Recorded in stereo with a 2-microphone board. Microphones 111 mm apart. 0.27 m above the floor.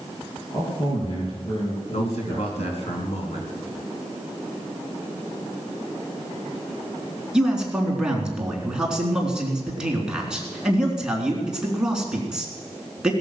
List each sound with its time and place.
0.5 s a man speaking: 40° left (ahead or behind), 5.5 m
1.9 s a man speaking: 65° left (ahead or behind), 3.5 m
7.3 s a man speaking: 5° right (ahead or behind), 3.5 m